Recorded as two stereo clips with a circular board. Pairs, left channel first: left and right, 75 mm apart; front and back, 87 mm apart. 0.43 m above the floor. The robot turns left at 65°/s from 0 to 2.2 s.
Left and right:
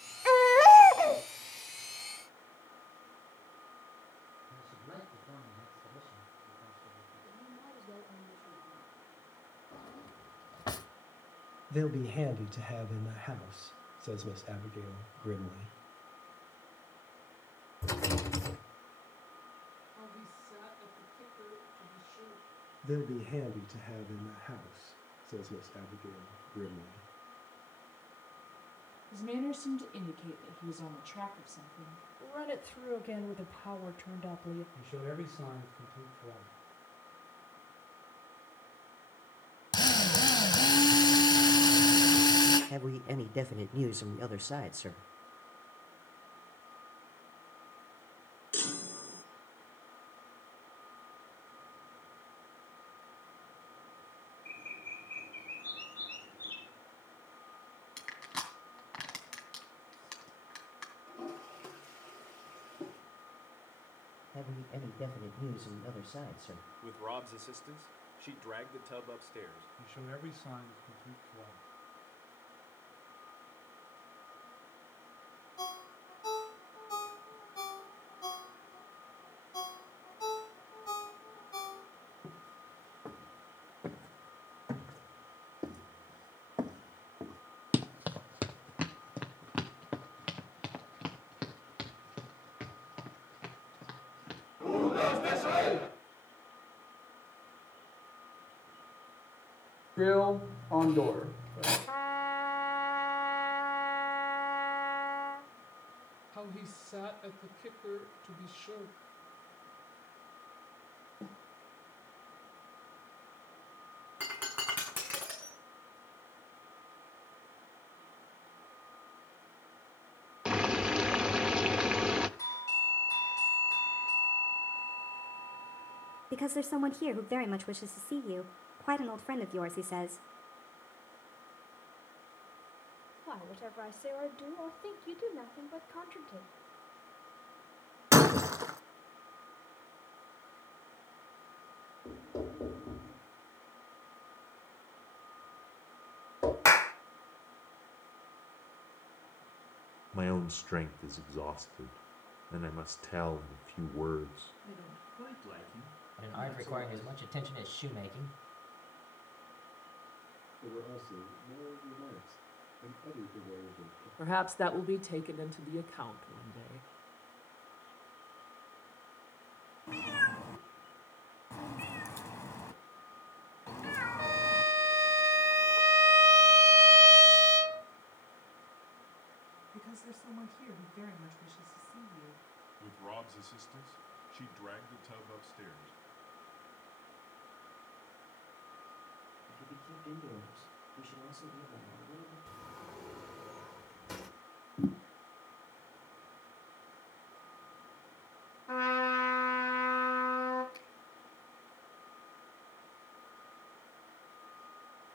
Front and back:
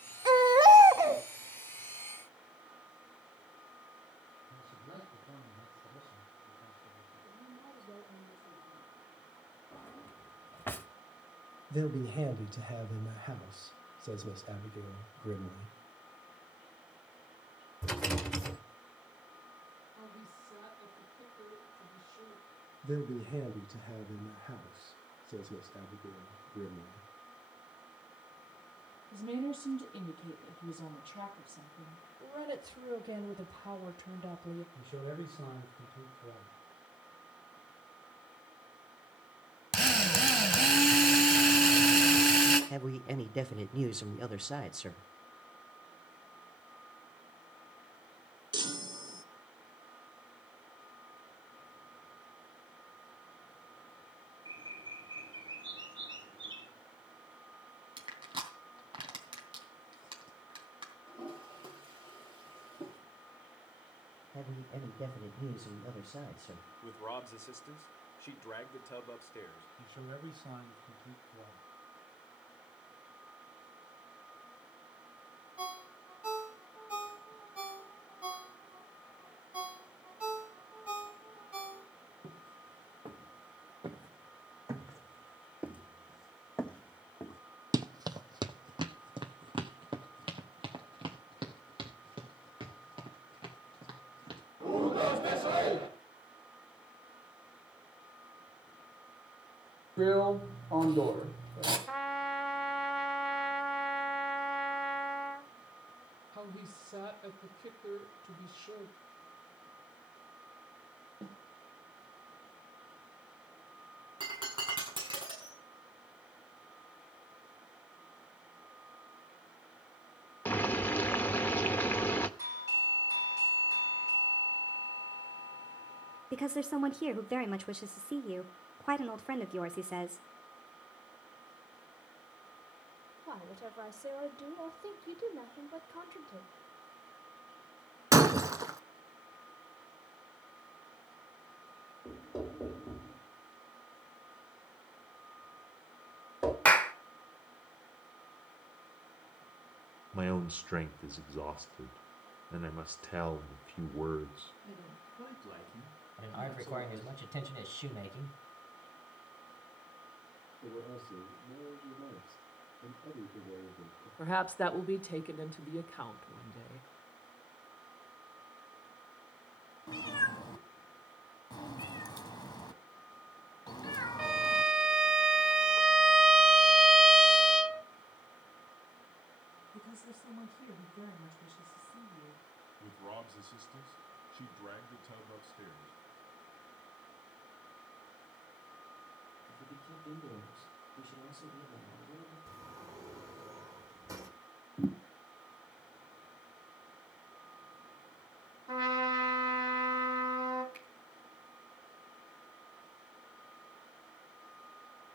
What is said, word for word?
They'll be handy to have in the house, says Miss Abigail grimly. They'll be handy to have in the house, says Miss Abigail grimly. His manner seemed to indicate that he was on the track of something. Run it through again with the power turned up, will you? You show every sign of complete flight. Have we any definite news from the other side, sir? Have we any definite news from the other side, sir? With Rob's assistance, she dragged the tub upstairs. You show every sign of complete flight. Drill on door. How he sat at the kicker to be sure. Because there's someone here who very much wishes to see you. Quite an old friend of yours, he says. Why, whatever I say or do or think, you do nothing but contradict. My own strength is exhausted, and I must tell in a few words. I don't quite like him. But an art requiring as much attention as shoemaking. There were also more remarks and other available. Perhaps that will be taken into the account one day. Because there's someone here who very much wishes to see you. With Rob's assistance, she dragged the tub upstairs. If we keep indoors, we should also be allowed a little bit.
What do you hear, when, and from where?
0.2 s a baby crying: 160° right, 1.3 m; by 1.2 s 135° left, 1.3 m
4.5 s a man speaking: 165° right, 6.5 m
7.2 s a woman speaking: straight behind, 10 m
9.7 s a drawer: 65° left, 0.6 m
11.7 s a man speaking: 160° right, 2 m
17.8 s a rattle: 80° left, 1.8 m
19.9 s a woman speaking: 150° right, 4 m
22.8 s a man speaking: 175° left, 4.5 m
29.1 s a woman speaking: 175° right, 9 m
32.2 s a woman speaking: 155° left, 2 m
34.8 s a man speaking: 170° left, 7.5 m
39.7 s a drill: 95° left, 3.5 m
42.7 s a man speaking: 100° right, 0.8 m
48.5 s a chime: 150° left, 1.1 m
54.5 s a bird: 155° left, 3.5 m
58.0 s crushing: 175° left, 3 m
61.1 s a toilet flushing: 170° left, 6 m
64.3 s a man speaking: 155° left, 1.8 m
66.8 s a man speaking: 45° right, 1.2 m
69.8 s a man speaking: 170° left, 2.5 m
75.6 s a ringtone: 110° left, 2.5 m
82.2 s footsteps: 155° right, 3 m; by 87.4 s 55° right, 1.6 m
87.7 s running footsteps: 145° right, 0.6 m; by 94.4 s 165° right, 4 m
94.6 s a shout: straight behind, 4.5 m
100.0 s a drill: 165° left, 2 m
101.9 s a trumpet: 95° left, 0.9 m
106.3 s a woman speaking: straight behind, 1.9 m
111.2 s a snare drum: 165° right, 6.5 m
114.2 s breaking glass: 155° right, 8 m
120.5 s boiling: 30° right, 0.9 m
122.4 s a doorbell: 130° left, 3 m
126.3 s a woman speaking: 110° right, 0.8 m
133.3 s a woman speaking: 160° left, 1.5 m
138.1 s breaking glass: 130° right, 0.7 m
142.1 s knocking: 95° left, 1.3 m
146.7 s a clap: 65° left, 1.0 m
150.1 s a man speaking: 120° left, 1.0 m
154.6 s a man speaking: 155° left, 4.5 m
156.2 s a man speaking: 130° right, 2.5 m
160.6 s a man speaking: 175° right, 9 m
164.2 s a woman speaking: 55° left, 1.0 m
169.9 s a cat meowing: 40° left, 1.1 m
174.2 s a violin: 100° right, 0.7 m
179.7 s a woman speaking: 175° right, 4.5 m
182.8 s a man speaking: straight behind, 2.5 m
189.5 s a man speaking: straight behind, 9 m
192.5 s a sliding door: 175° right, 1.4 m
194.8 s a thud: 75° left, 1.3 m
198.7 s a trumpet: 150° left, 4 m
200.7 s a finger snap: 105° left, 3.5 m